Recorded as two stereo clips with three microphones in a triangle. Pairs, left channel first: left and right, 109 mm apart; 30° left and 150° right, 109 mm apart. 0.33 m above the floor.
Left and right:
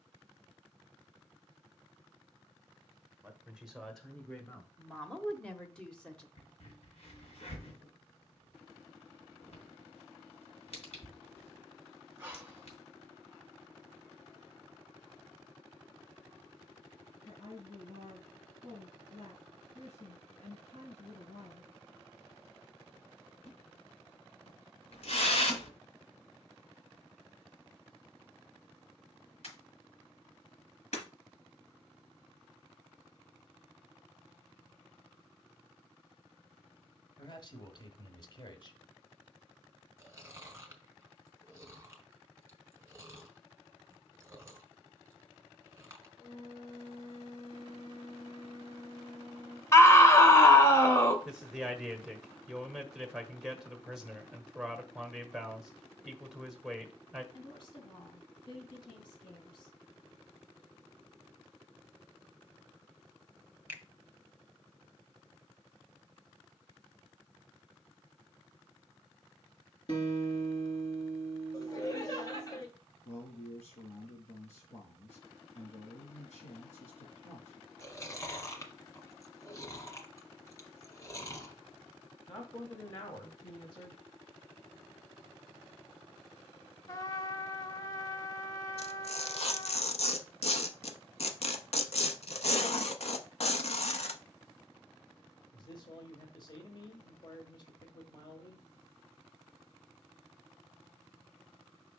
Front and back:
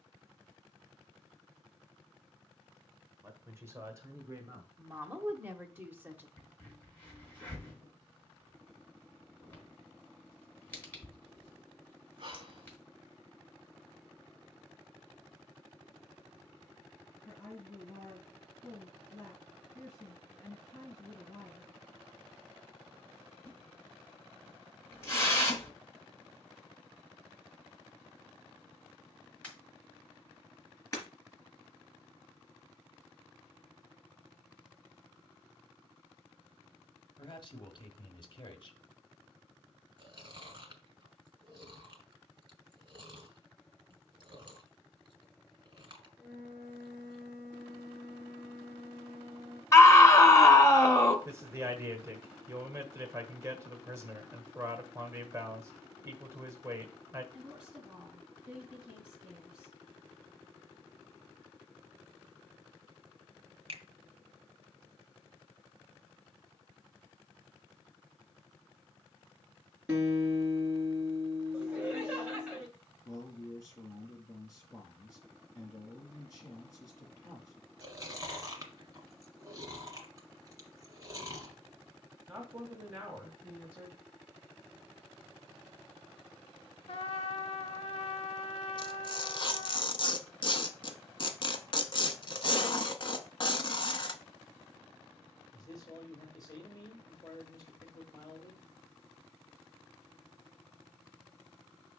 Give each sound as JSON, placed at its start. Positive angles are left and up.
{"t": 3.2, "sound": "a man speaking", "azimuth_deg": -135, "distance_m": 1.4}
{"t": 4.8, "sound": "a woman speaking", "azimuth_deg": 160, "distance_m": 1.0}
{"t": 6.4, "sound": "a crack", "azimuth_deg": 100, "distance_m": 3.5}
{"t": 12.2, "sound": "breathing", "azimuth_deg": -160, "distance_m": 2.0}
{"t": 17.2, "sound": "a woman speaking", "azimuth_deg": 100, "distance_m": 4.5}
{"t": 23.5, "sound": "a splash", "azimuth_deg": 95, "distance_m": 2.5}
{"t": 29.4, "sound": "a pop", "azimuth_deg": 110, "distance_m": 4.0}
{"t": 30.9, "sound": "breaking glass", "azimuth_deg": 90, "distance_m": 3.0}
{"t": 37.2, "sound": "a man speaking", "azimuth_deg": 55, "distance_m": 1.3}
{"t": 40.0, "sound": "chewing", "azimuth_deg": -150, "distance_m": 1.9}
{"t": 46.2, "sound": "a flute", "azimuth_deg": 125, "distance_m": 5.0}
{"t": 49.7, "sound": "a scream", "azimuth_deg": 55, "distance_m": 1.2}
{"t": 51.2, "sound": "a man speaking", "azimuth_deg": -170, "distance_m": 1.3}
{"t": 57.3, "sound": "a woman speaking", "azimuth_deg": 130, "distance_m": 3.0}
{"t": 63.7, "sound": "a finger snap", "azimuth_deg": -160, "distance_m": 1.3}
{"t": 69.9, "sound": "a guitar", "azimuth_deg": 130, "distance_m": 3.0}
{"t": 71.5, "sound": "laughter", "azimuth_deg": 135, "distance_m": 2.0}
{"t": 73.0, "sound": "a man speaking", "azimuth_deg": 90, "distance_m": 4.0}
{"t": 77.8, "sound": "chewing", "azimuth_deg": 155, "distance_m": 1.6}
{"t": 82.3, "sound": "a woman speaking", "azimuth_deg": 135, "distance_m": 2.0}
{"t": 86.9, "sound": "a trumpet", "azimuth_deg": 40, "distance_m": 0.7}
{"t": 88.8, "sound": "tearing paper", "azimuth_deg": 70, "distance_m": 0.7}
{"t": 95.5, "sound": "a man speaking", "azimuth_deg": 65, "distance_m": 1.5}